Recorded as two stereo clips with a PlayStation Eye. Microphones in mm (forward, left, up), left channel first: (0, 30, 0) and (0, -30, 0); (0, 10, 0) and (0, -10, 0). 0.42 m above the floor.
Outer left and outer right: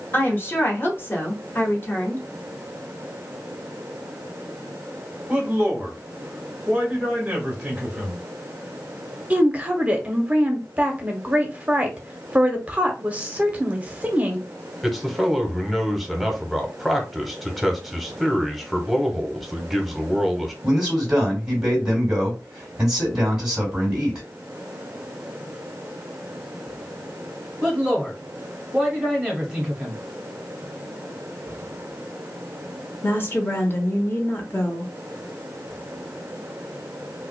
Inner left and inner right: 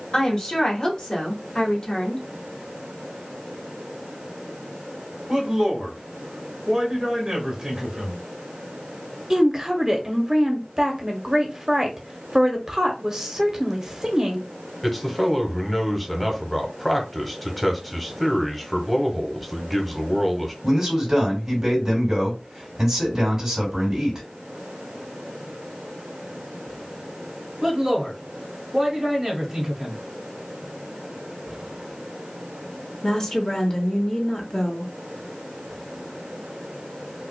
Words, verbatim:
"I am sure I hope so," I returned. Good Lord, why did I never think of him? He uncovered it and ran back in a great fright, for the pot was certainly singing. It's the fellow who knows enough about practice to test his theories for blowholes that gives the world a... When this was done, he bade them go and sit down to supper and eat. Good Lord, why did I never think of him? Master Brandon, you need not go.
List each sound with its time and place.
0.1 s a woman speaking: 40° left (ahead or behind), 1.3 m
5.3 s a man speaking: 15° right (ahead or behind), 1.4 m
9.3 s a woman speaking: 25° right (ahead or behind), 0.8 m
14.8 s a man speaking: centre (ahead or behind), 0.9 m
20.6 s a man speaking: 15° right (ahead or behind), 2.5 m
27.6 s a man speaking: 15° right (ahead or behind), 1.6 m
33.0 s a woman speaking: 40° left (ahead or behind), 0.9 m